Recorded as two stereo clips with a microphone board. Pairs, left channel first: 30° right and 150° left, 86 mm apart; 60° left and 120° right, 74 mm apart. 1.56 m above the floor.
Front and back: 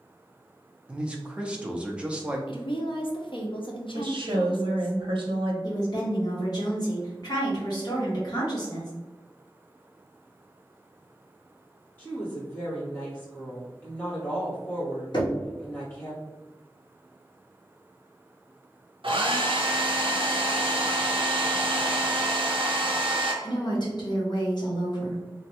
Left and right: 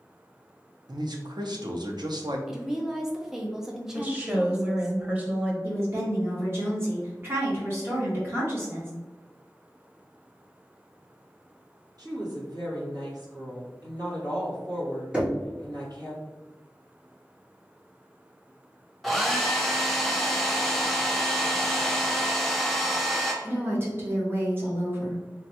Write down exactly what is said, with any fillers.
And these crystals are just like... It realized the fables of enchanted This shows we're in personal... He was bending over Jonesy, trying to restore him to consciousness. She was a very nice girl, and not at all forward, and I kept... I know I took to their ways all over.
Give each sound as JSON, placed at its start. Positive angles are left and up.
{"t": 0.9, "sound": "a man speaking", "azimuth_deg": -130, "distance_m": 0.6}
{"t": 2.5, "sound": "a woman speaking", "azimuth_deg": -35, "distance_m": 0.6}
{"t": 3.9, "sound": "a woman speaking", "azimuth_deg": 170, "distance_m": 0.8}
{"t": 5.6, "sound": "a woman speaking", "azimuth_deg": -65, "distance_m": 1.3}
{"t": 12.0, "sound": "a woman speaking", "azimuth_deg": -95, "distance_m": 1.9}
{"t": 15.1, "sound": "knocking", "azimuth_deg": -45, "distance_m": 0.9}
{"t": 19.0, "sound": "a hair dryer", "azimuth_deg": 150, "distance_m": 0.6}
{"t": 23.4, "sound": "a woman speaking", "azimuth_deg": -60, "distance_m": 1.0}